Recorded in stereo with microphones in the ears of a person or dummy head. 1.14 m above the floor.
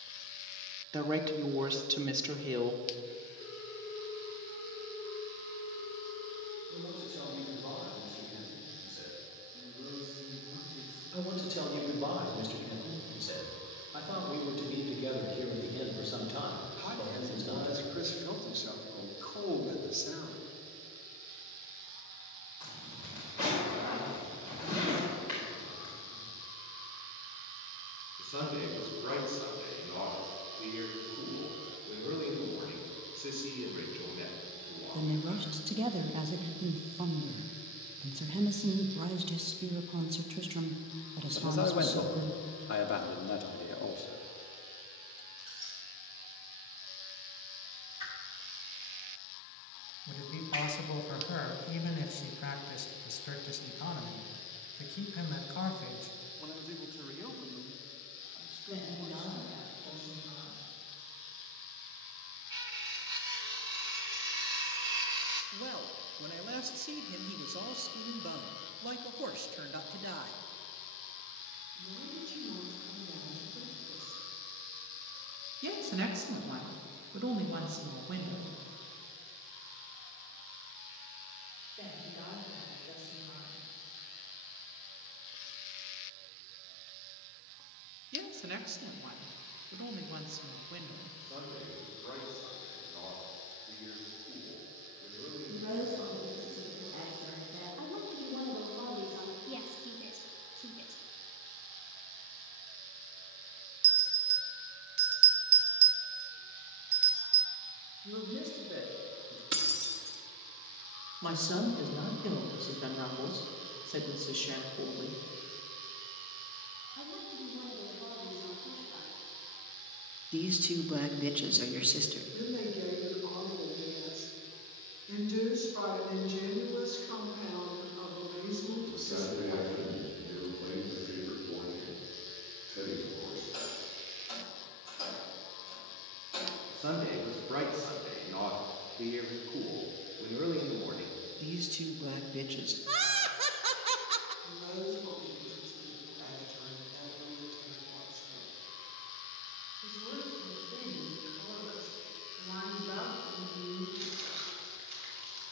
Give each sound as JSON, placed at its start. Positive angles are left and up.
{"t": 0.9, "sound": "a woman speaking", "side_deg": -15, "distance_m": 0.6}
{"t": 3.4, "sound": "a ringtone", "side_deg": -75, "distance_m": 3.0}
{"t": 6.7, "sound": "a man speaking", "side_deg": -75, "distance_m": 2.5}
{"t": 9.5, "sound": "a man speaking", "side_deg": -65, "distance_m": 2.0}
{"t": 11.1, "sound": "a man speaking", "side_deg": -40, "distance_m": 2.0}
{"t": 16.8, "sound": "a man speaking", "side_deg": -65, "distance_m": 1.5}
{"t": 22.6, "sound": "a zipper", "side_deg": -45, "distance_m": 2.5}
{"t": 28.2, "sound": "a man speaking", "side_deg": -45, "distance_m": 2.5}
{"t": 34.9, "sound": "a woman speaking", "side_deg": -35, "distance_m": 0.6}
{"t": 41.4, "sound": "a man speaking", "side_deg": 70, "distance_m": 0.6}
{"t": 45.4, "sound": "a squeak", "side_deg": -75, "distance_m": 1.9}
{"t": 48.0, "sound": "a whoosh", "side_deg": -25, "distance_m": 1.6}
{"t": 50.1, "sound": "a man speaking", "side_deg": 60, "distance_m": 1.1}
{"t": 56.4, "sound": "a man speaking", "side_deg": -10, "distance_m": 0.9}
{"t": 58.7, "sound": "a woman speaking", "side_deg": -25, "distance_m": 2.0}
{"t": 62.5, "sound": "cutlery clinking", "side_deg": -15, "distance_m": 0.7}
{"t": 65.5, "sound": "a man speaking", "side_deg": -40, "distance_m": 0.6}
{"t": 71.8, "sound": "a woman speaking", "side_deg": -75, "distance_m": 2.5}
{"t": 75.6, "sound": "a woman speaking", "side_deg": -50, "distance_m": 0.7}
{"t": 81.8, "sound": "a woman speaking", "side_deg": -40, "distance_m": 3.5}
{"t": 88.1, "sound": "a woman speaking", "side_deg": -45, "distance_m": 0.7}
{"t": 91.2, "sound": "a man speaking", "side_deg": -45, "distance_m": 2.5}
{"t": 95.5, "sound": "a woman speaking", "side_deg": -35, "distance_m": 1.8}
{"t": 97.8, "sound": "a woman speaking", "side_deg": -50, "distance_m": 1.2}
{"t": 99.5, "sound": "a woman speaking", "side_deg": -35, "distance_m": 0.9}
{"t": 103.8, "sound": "a bell", "side_deg": -50, "distance_m": 0.8}
{"t": 108.0, "sound": "a man speaking", "side_deg": -65, "distance_m": 1.7}
{"t": 109.5, "sound": "keys jangling", "side_deg": -60, "distance_m": 1.0}
{"t": 111.2, "sound": "a woman speaking", "side_deg": -65, "distance_m": 1.5}
{"t": 117.0, "sound": "a woman speaking", "side_deg": -75, "distance_m": 2.5}
{"t": 120.3, "sound": "a man speaking", "side_deg": 0, "distance_m": 0.6}
{"t": 122.3, "sound": "a woman speaking", "side_deg": -80, "distance_m": 2.5}
{"t": 128.8, "sound": "a man speaking", "side_deg": -80, "distance_m": 3.0}
{"t": 133.5, "sound": "a rattle", "side_deg": -35, "distance_m": 1.8}
{"t": 136.7, "sound": "a man speaking", "side_deg": -45, "distance_m": 0.9}
{"t": 141.4, "sound": "a man speaking", "side_deg": -40, "distance_m": 0.7}
{"t": 142.9, "sound": "laughter", "side_deg": -25, "distance_m": 0.5}
{"t": 144.4, "sound": "a woman speaking", "side_deg": -60, "distance_m": 3.0}
{"t": 149.8, "sound": "a woman speaking", "side_deg": -65, "distance_m": 3.0}
{"t": 153.9, "sound": "crumpling", "side_deg": -55, "distance_m": 2.5}